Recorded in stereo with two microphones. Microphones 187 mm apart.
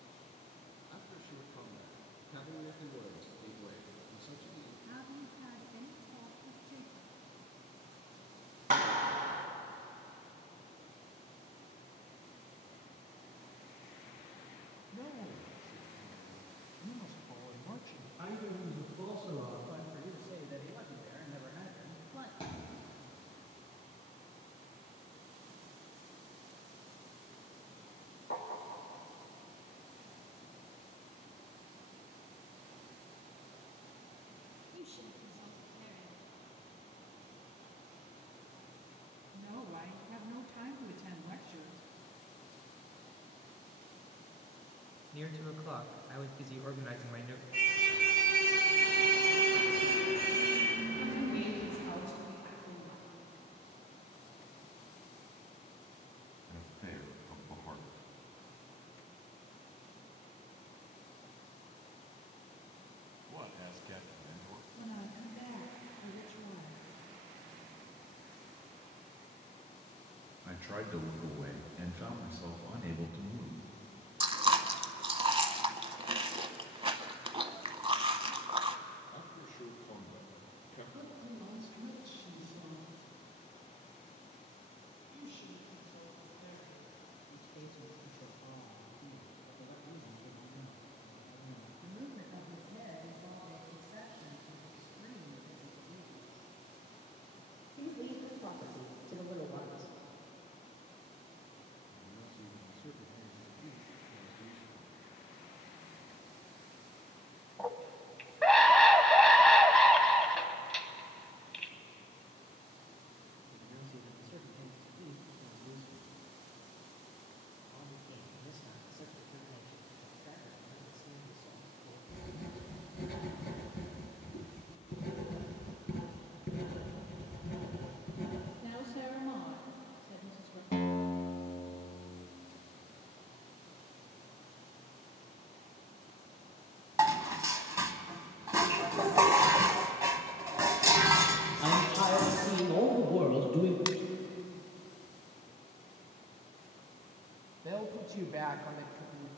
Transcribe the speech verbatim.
After a short comeback, Kaepernick and Williams gave way, essentially. Haven't had any talk with Jacob. No, you must fall in marching. Either he was false or wrong. Fun for you to say that he wasn't there and never had been. What? You shouldn't consult a parent. No, I have no time to attend lectures. Near two o'clock, I was busy organizing my notes. Coming made his house to be echoed. An affair of the heart. What? Asked Captain Mentor. When I come back, for which one? I tried to look away and found myself unable to move. After a short comeback, Captain. What a nice dress she's on. You should consult the parent. Each case was such a odd idea, but for what reason did you know? The movement of his head involved a succession of extreme physical movements. He leaves his property to the little ones. You now see that certain things in the group was useful. Now, Sarah Maud, said Missus Whitmore. I'm tired of seeing all the world doing... They'll put you back on the caboose.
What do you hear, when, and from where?
0.9 s a man speaking: 25° left (ahead or behind), 2.0 m
4.8 s a woman speaking: 60° right (ahead or behind), 2 m
8.7 s a clap: 45° right (ahead or behind), 1.9 m
14.9 s a man speaking: 20° left (ahead or behind), 1.2 m
18.2 s a man speaking: 30° right (ahead or behind), 6 m
19.7 s a man speaking: 15° right (ahead or behind), 3 m
22.4 s a thud: 30° left (ahead or behind), 5 m
28.3 s tapping: 75° left (ahead or behind), 2.5 m
34.7 s a woman speaking: 35° right (ahead or behind), 1.6 m
39.3 s a woman speaking: 45° right (ahead or behind), 1.6 m
45.1 s a man speaking: 5° right (ahead or behind), 1.8 m
47.5 s a car horn: 30° left (ahead or behind), 6.5 m
51.0 s a woman speaking: 65° left (ahead or behind), 6.5 m
56.5 s a man speaking: 20° left (ahead or behind), 1.4 m
63.3 s a man speaking: 25° right (ahead or behind), 1.0 m
64.8 s a woman speaking: 40° left (ahead or behind), 2.5 m
70.4 s a man speaking: 10° right (ahead or behind), 2.5 m
74.2 s chewing: 30° right (ahead or behind), 0.7 m
79.1 s a man speaking: 45° left (ahead or behind), 3 m
80.9 s a woman speaking: 30° right (ahead or behind), 2 m
85.1 s a woman speaking: 75° left (ahead or behind), 5.5 m
87.3 s a man speaking: 55° left (ahead or behind), 3.5 m
91.8 s a woman speaking: 45° right (ahead or behind), 3 m
97.8 s a woman speaking: 20° left (ahead or behind), 5 m
101.9 s a man speaking: 25° left (ahead or behind), 2.5 m
107.6 s a scream: centre (ahead or behind), 1.1 m
113.5 s a man speaking: 50° right (ahead or behind), 2.5 m
117.7 s a man speaking: 25° left (ahead or behind), 4 m
122.1 s writing: 65° left (ahead or behind), 2.5 m
128.6 s a woman speaking: 35° left (ahead or behind), 3.5 m
130.7 s a guitar: 50° left (ahead or behind), 1.2 m
137.0 s dishes clattering: 15° right (ahead or behind), 0.7 m
141.6 s a man speaking: 5° left (ahead or behind), 5.5 m
143.9 s a ringtone: 20° left (ahead or behind), 0.6 m
147.6 s a woman speaking: 20° right (ahead or behind), 1.2 m